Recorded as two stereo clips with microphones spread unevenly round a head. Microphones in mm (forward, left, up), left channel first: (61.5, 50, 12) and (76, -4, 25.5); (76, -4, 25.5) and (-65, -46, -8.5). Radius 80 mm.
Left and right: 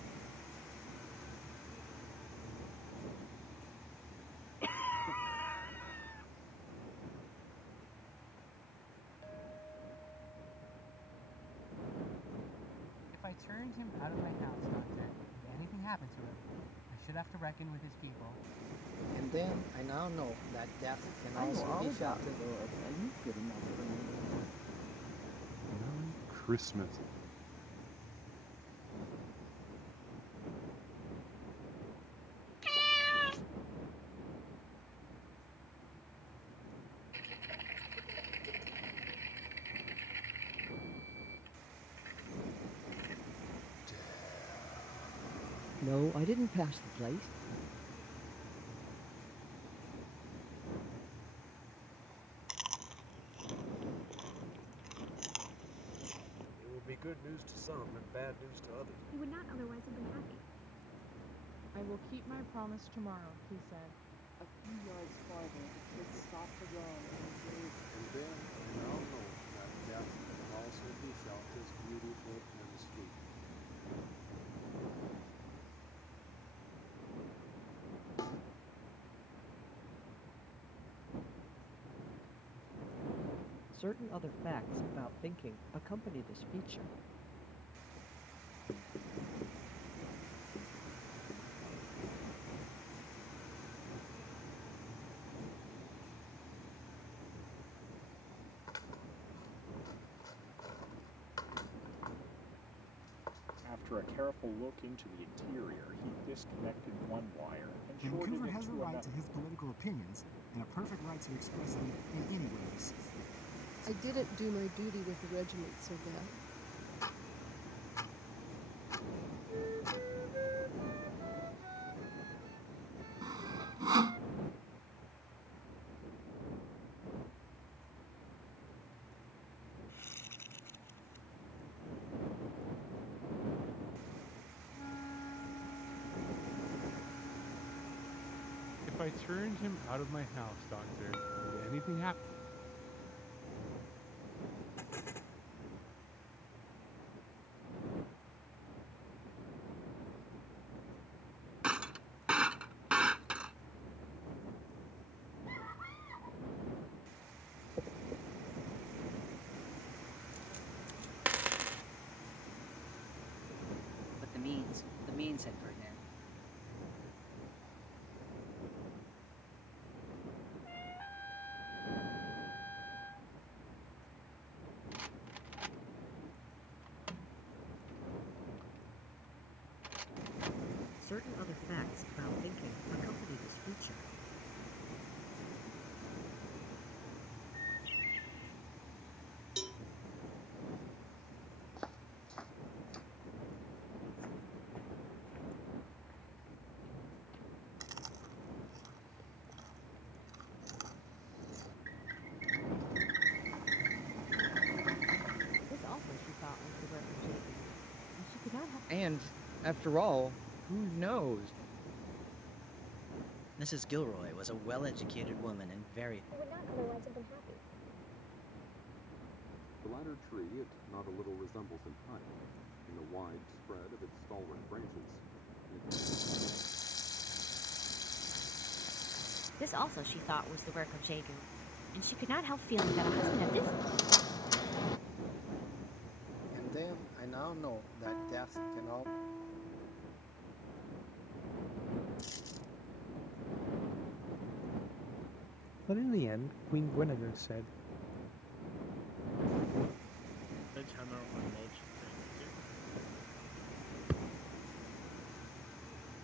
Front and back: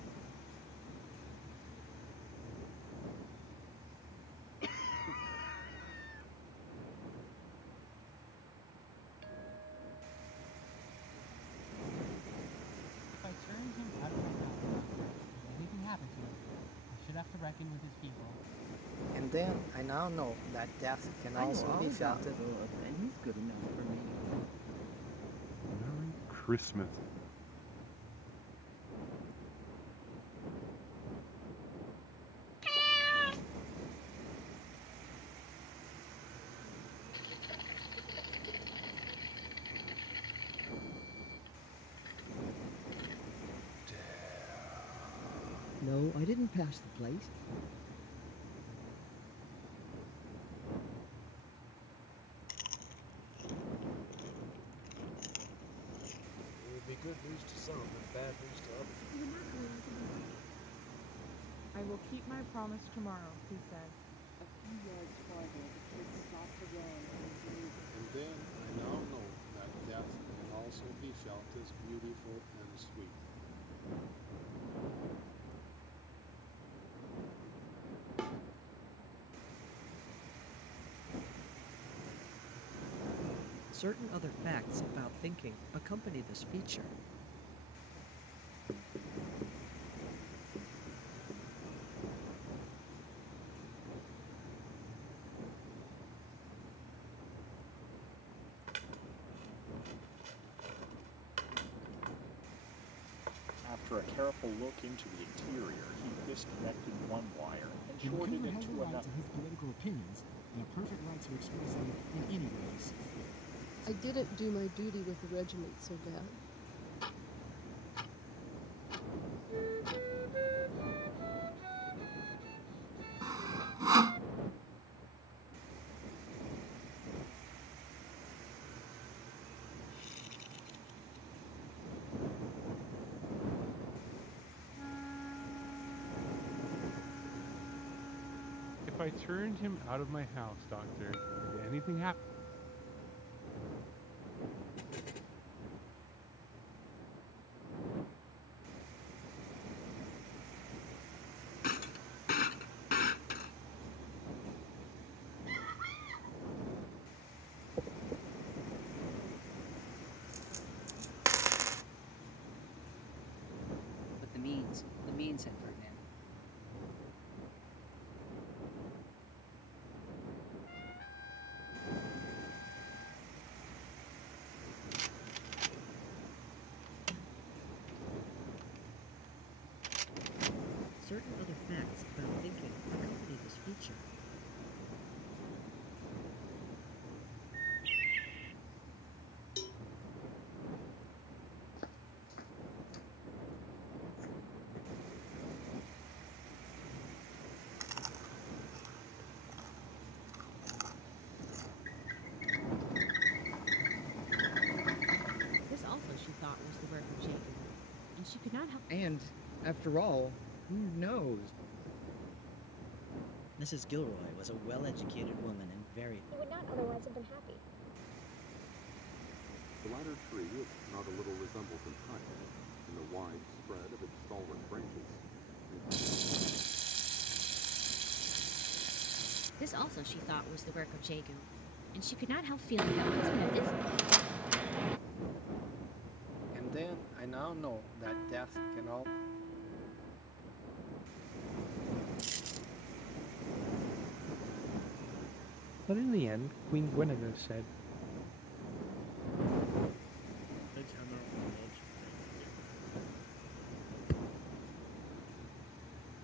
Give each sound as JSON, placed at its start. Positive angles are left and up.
{"t": 4.6, "sound": "a cough", "azimuth_deg": 50}
{"t": 9.2, "sound": "a clink", "azimuth_deg": 170}
{"t": 13.1, "sound": "a man speaking", "azimuth_deg": 80}
{"t": 19.1, "sound": "a man speaking", "azimuth_deg": -90}
{"t": 21.4, "sound": "a woman speaking", "azimuth_deg": -155}
{"t": 25.7, "sound": "a man speaking", "azimuth_deg": -65}
{"t": 32.6, "sound": "a cat meowing", "azimuth_deg": -20}
{"t": 37.1, "sound": "typing on a keyboard", "azimuth_deg": -45}
{"t": 43.9, "sound": "whispering", "azimuth_deg": 115}
{"t": 45.8, "sound": "a man speaking", "azimuth_deg": 0}
{"t": 52.5, "sound": "chewing", "azimuth_deg": 0}
{"t": 56.6, "sound": "a man speaking", "azimuth_deg": -35}
{"t": 59.1, "sound": "a woman speaking", "azimuth_deg": -15}
{"t": 61.7, "sound": "a woman speaking", "azimuth_deg": -65}
{"t": 64.4, "sound": "a woman speaking", "azimuth_deg": 75}
{"t": 67.9, "sound": "a man speaking", "azimuth_deg": 140}
{"t": 78.2, "sound": "a snare drum", "azimuth_deg": 110}
{"t": 83.7, "sound": "a man speaking", "azimuth_deg": 180}
{"t": 88.7, "sound": "knocking", "azimuth_deg": 130}
{"t": 98.7, "sound": "scissors", "azimuth_deg": 145}
{"t": 103.6, "sound": "a man speaking", "azimuth_deg": -105}
{"t": 108.0, "sound": "a man speaking", "azimuth_deg": 75}
{"t": 113.9, "sound": "a woman speaking", "azimuth_deg": -50}
{"t": 117.0, "sound": "ticking", "azimuth_deg": 75}
{"t": 119.5, "sound": "a flute", "azimuth_deg": -105}
{"t": 123.2, "sound": "sawing", "azimuth_deg": -95}
{"t": 129.9, "sound": "a whoosh", "azimuth_deg": 60}
{"t": 134.7, "sound": "a flute", "azimuth_deg": 105}
{"t": 138.9, "sound": "a man speaking", "azimuth_deg": 140}
{"t": 141.1, "sound": "a clink", "azimuth_deg": 45}
{"t": 144.8, "sound": "an explosion", "azimuth_deg": 65}
{"t": 151.6, "sound": "breaking glass", "azimuth_deg": -5}
{"t": 155.5, "sound": "a scream", "azimuth_deg": -175}
{"t": 157.8, "sound": "a dropped coin", "azimuth_deg": -85}
{"t": 164.2, "sound": "a man speaking", "azimuth_deg": -15}
{"t": 170.7, "sound": "a trumpet", "azimuth_deg": 50}
{"t": 174.9, "sound": "a rattle", "azimuth_deg": -150}
{"t": 181.0, "sound": "a man speaking", "azimuth_deg": 60}
{"t": 187.5, "sound": "a bird", "azimuth_deg": 150}
{"t": 189.6, "sound": "a cowbell", "azimuth_deg": 0}
{"t": 191.8, "sound": "footsteps", "azimuth_deg": 25}
{"t": 197.8, "sound": "chewing", "azimuth_deg": -90}
{"t": 201.9, "sound": "a squeak", "azimuth_deg": -50}
{"t": 205.7, "sound": "a woman speaking", "azimuth_deg": 175}
{"t": 208.9, "sound": "a man speaking", "azimuth_deg": 5}
{"t": 213.6, "sound": "a man speaking", "azimuth_deg": 55}
{"t": 216.3, "sound": "a woman speaking", "azimuth_deg": -105}
{"t": 219.8, "sound": "a man speaking", "azimuth_deg": 125}
{"t": 225.9, "sound": "frying", "azimuth_deg": 135}
{"t": 229.6, "sound": "a woman speaking", "azimuth_deg": 60}
{"t": 232.8, "sound": "a door slam", "azimuth_deg": 115}
{"t": 236.5, "sound": "a man speaking", "azimuth_deg": 105}
{"t": 238.1, "sound": "a piano", "azimuth_deg": -170}
{"t": 242.2, "sound": "a dropped coin", "azimuth_deg": 155}
{"t": 245.9, "sound": "a man speaking", "azimuth_deg": 125}
{"t": 250.8, "sound": "hammering", "azimuth_deg": -10}